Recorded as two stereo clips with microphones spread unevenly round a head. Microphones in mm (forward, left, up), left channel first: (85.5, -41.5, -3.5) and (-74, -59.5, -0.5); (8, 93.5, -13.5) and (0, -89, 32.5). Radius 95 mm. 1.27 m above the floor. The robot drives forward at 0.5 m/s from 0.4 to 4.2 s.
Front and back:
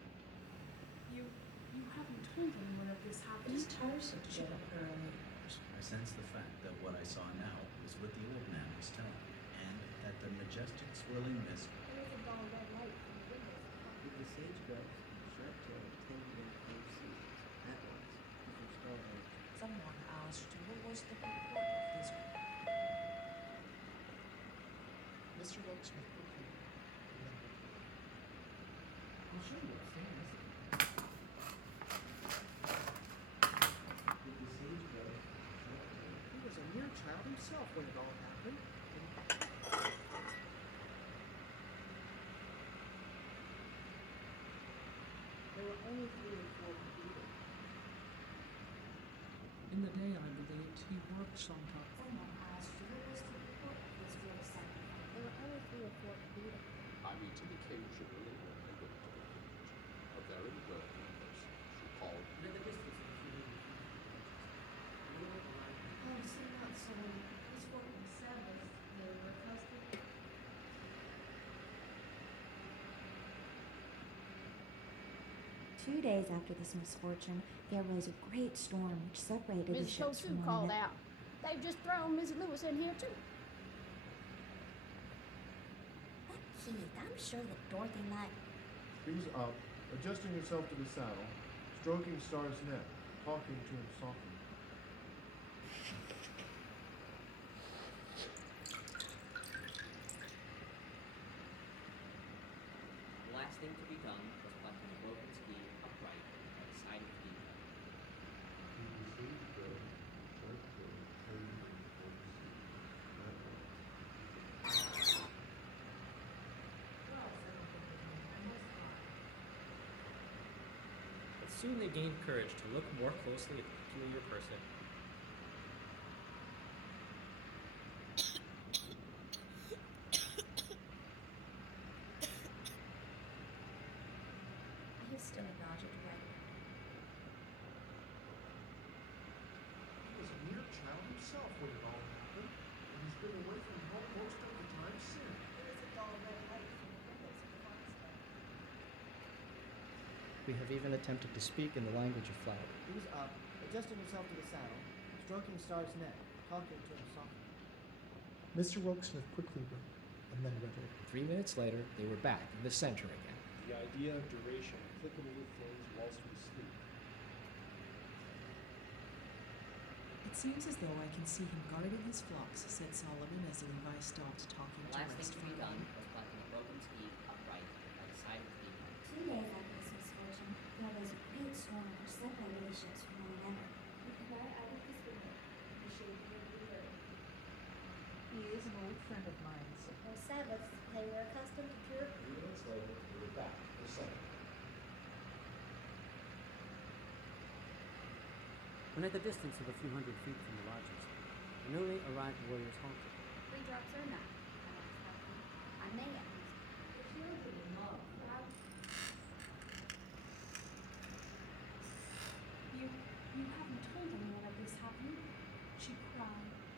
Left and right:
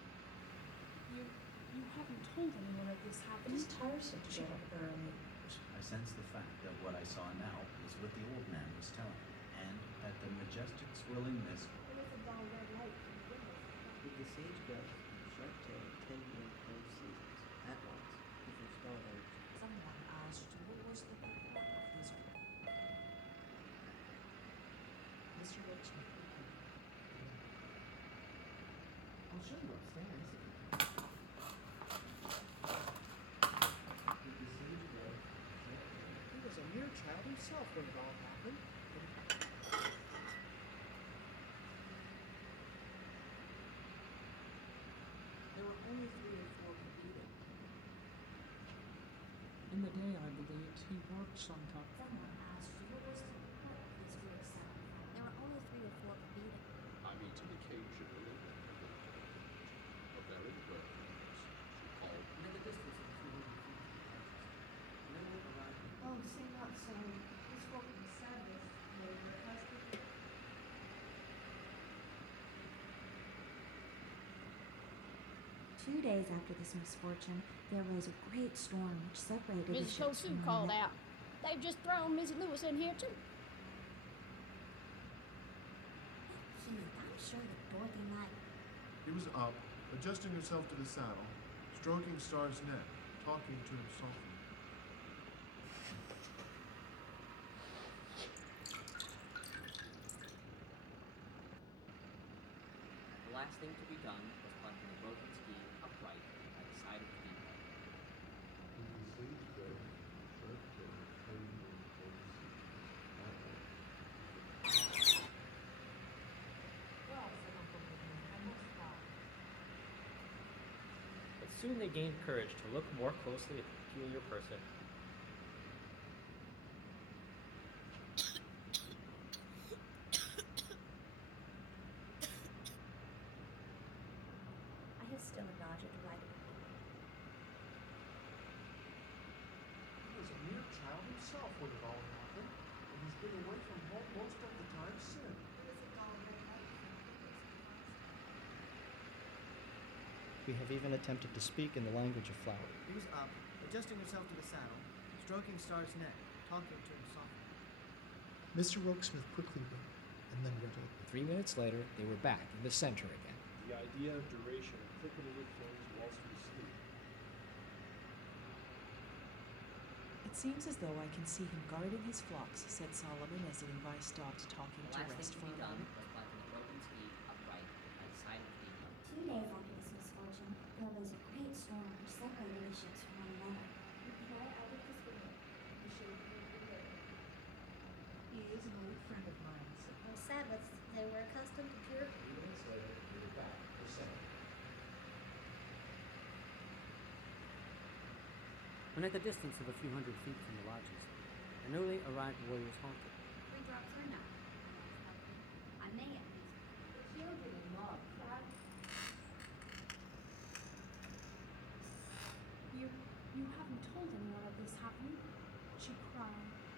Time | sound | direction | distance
1.1 | a woman speaking | 25° left | 3 m
3.4 | a woman speaking | 165° right | 4.5 m
5.7 | a man speaking | 170° left | 3 m
11.9 | a woman speaking | 150° right | 1.9 m
14.0 | a man speaking | straight behind | 1.6 m
19.6 | a woman speaking | 80° right | 5.5 m
21.2 | a chime | 90° right | 0.7 m
25.4 | a man speaking | 85° right | 3 m
29.3 | a man speaking | 170° right | 2 m
30.7 | scissors | 160° right | 0.7 m
34.2 | a man speaking | 145° right | 8.5 m
36.3 | a man speaking | 45° left | 1.9 m
39.2 | dishes clattering | 70° right | 1.0 m
45.5 | a woman speaking | 80° left | 1.6 m
49.7 | a woman speaking | 160° right | 1.5 m
51.9 | a woman speaking | 125° right | 6 m
55.1 | a woman speaking | 80° left | 0.9 m
57.0 | a man speaking | 60° right | 3 m
62.4 | a man speaking | 175° left | 3.5 m
66.0 | a woman speaking | 175° right | 3.5 m
67.9 | a woman speaking | 165° right | 9.5 m
69.9 | a snare drum | 25° left | 0.5 m
75.8 | a woman speaking | 135° right | 0.8 m
79.7 | a woman speaking | 65° left | 0.6 m
86.3 | a woman speaking | 80° right | 2.5 m
89.1 | a man speaking | 90° left | 1.4 m
95.6 | footsteps | 150° right | 1.7 m
98.4 | dripping | 160° left | 4 m
103.2 | a man speaking | 20° right | 2 m
108.8 | a man speaking | 155° left | 3.5 m
114.6 | a bird | 70° left | 0.7 m
117.1 | a woman speaking | straight behind | 9 m
121.4 | a man speaking | 165° left | 1.1 m
128.2 | a cough | 125° right | 0.6 m
135.0 | a woman speaking | 15° right | 1.5 m
140.0 | a man speaking | 160° left | 3.5 m
145.6 | a woman speaking | 105° right | 6.5 m
150.5 | a man speaking | 145° left | 0.6 m
152.9 | a man speaking | 115° left | 1.1 m
158.5 | a man speaking | 85° left | 1.0 m
161.0 | a man speaking | 140° left | 0.6 m
163.6 | a man speaking | 35° right | 2.5 m
170.2 | a woman speaking | 5° right | 1.1 m
174.8 | a man speaking | 140° right | 3 m
179.0 | a woman speaking | 150° right | 4.5 m
184.0 | a woman speaking | 145° right | 8 m
188.3 | a woman speaking | 70° right | 1.5 m
190.0 | a woman speaking | 125° left | 2 m
192.2 | a man speaking | 125° right | 5 m
199.0 | a man speaking | 120° left | 0.5 m
203.5 | a woman speaking | 105° right | 2.5 m
206.9 | a woman speaking | 170° right | 7.5 m
208.5 | a squeak | 175° left | 3 m
212.7 | a woman speaking | 40° right | 2.5 m